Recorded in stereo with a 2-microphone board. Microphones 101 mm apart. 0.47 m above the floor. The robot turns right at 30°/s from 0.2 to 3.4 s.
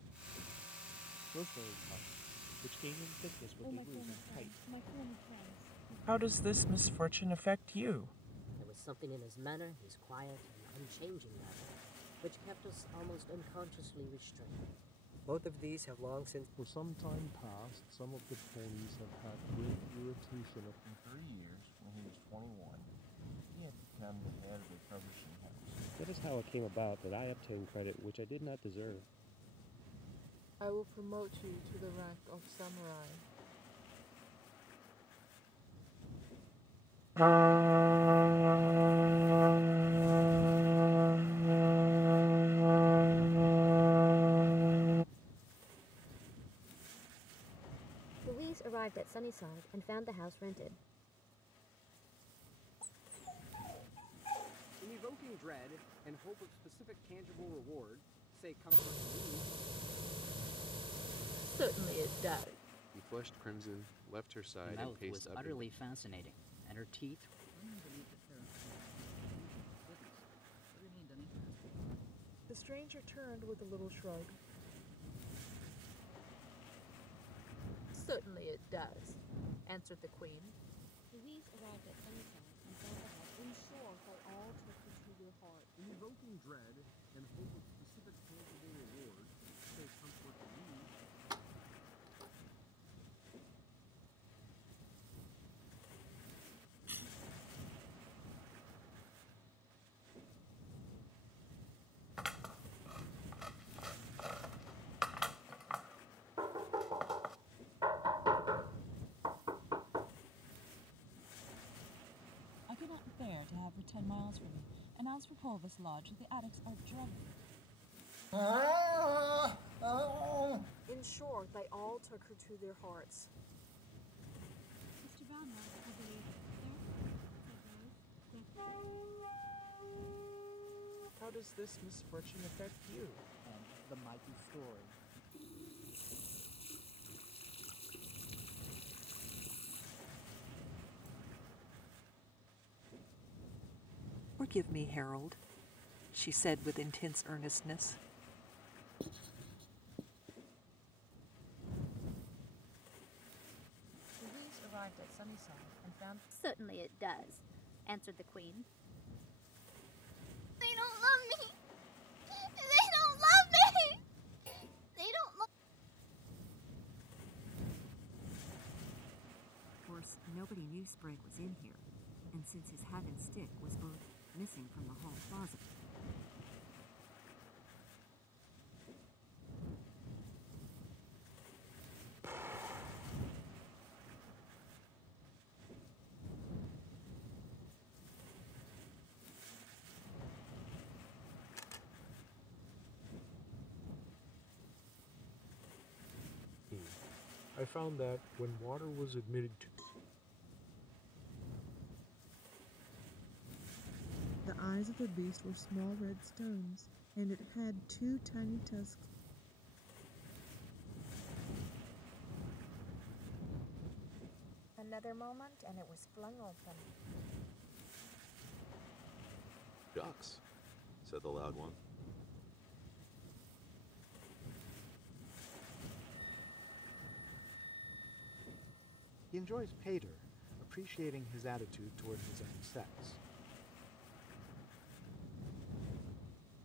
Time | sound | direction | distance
1.3 | a man speaking | 30° left | ?
3.6 | a woman speaking | 80° left | ?
6.1 | a woman speaking | 20° right (ahead or behind) | ?
8.6 | a man speaking | 45° right (ahead or behind) | ?
15.3 | a man speaking | 20° right (ahead or behind) | ?
16.6 | a man speaking | 45° left (ahead or behind) | ?
20.8 | a man speaking | 55° right (ahead or behind) | ?
26.0 | a man speaking | 65° left (ahead or behind) | ?
30.6 | a woman speaking | 55° right (ahead or behind) | ?
37.2 | a trumpet | 25° right (ahead or behind) | ?
48.3 | a woman speaking | 30° left (ahead or behind) | ?
52.8 | a dog barking | 70° left (ahead or behind) | ?
54.8 | a man speaking | centre (ahead or behind) | ?
58.7 | a hiss | 60° right (ahead or behind) | ?
61.5 | a woman speaking | 20° right (ahead or behind) | ?
62.9 | a man speaking | 5° right (ahead or behind) | ?
64.6 | a man speaking | 15° left (ahead or behind) | ?
67.5 | a man speaking | 15° left (ahead or behind) | ?
72.5 | a woman speaking | 25° right (ahead or behind) | ?
77.9 | a woman speaking | 35° left (ahead or behind) | ?
81.1 | a woman speaking | 65° left (ahead or behind) | ?
83.4 | a woman speaking | 70° left (ahead or behind) | ?
85.8 | a man speaking | 45° left (ahead or behind) | ?
91.3 | keys jangling | 45° right (ahead or behind) | ?
96.9 | a cough | 20° right (ahead or behind) | ?
102.2 | scissors | 5° right (ahead or behind) | ?
106.4 | knocking | 50° right (ahead or behind) | ?
112.7 | a woman speaking | 75° right (ahead or behind) | ?
118.3 | crying | 55° right (ahead or behind) | ?
120.9 | a woman speaking | 30° left (ahead or behind) | ?
125.0 | a woman speaking | 70° right (ahead or behind) | ?
128.6 | a flute | 80° left | ?
131.2 | a woman speaking | 10° left (ahead or behind) | ?
133.4 | a man speaking | 25° left (ahead or behind) | ?
135.3 | a running tap | 80° left | ?
144.4 | a woman speaking | 20° left (ahead or behind) | ?
149.0 | writing | 60° right (ahead or behind) | ?
154.2 | a woman speaking | 35° right (ahead or behind) | ?
156.3 | a woman speaking | 20° left (ahead or behind) | ?
160.6 | crying | 35° right (ahead or behind) | ?
164.5 | a clunk | 20° left (ahead or behind) | ?
169.9 | a woman speaking | 20° left (ahead or behind) | ?
182.2 | an explosion | 25° right (ahead or behind) | ?
191.6 | a camera shutter | 30° left (ahead or behind) | ?
196.7 | a man speaking | 15° left (ahead or behind) | ?
199.8 | a cowbell | 25° left (ahead or behind) | ?
204.4 | a woman speaking | 35° left (ahead or behind) | ?
214.8 | a woman speaking | 30° left (ahead or behind) | ?
219.9 | a man speaking | centre (ahead or behind) | ?
226.1 | a flute | 75° left (ahead or behind) | ?
229.3 | a man speaking | 5° left (ahead or behind) | ?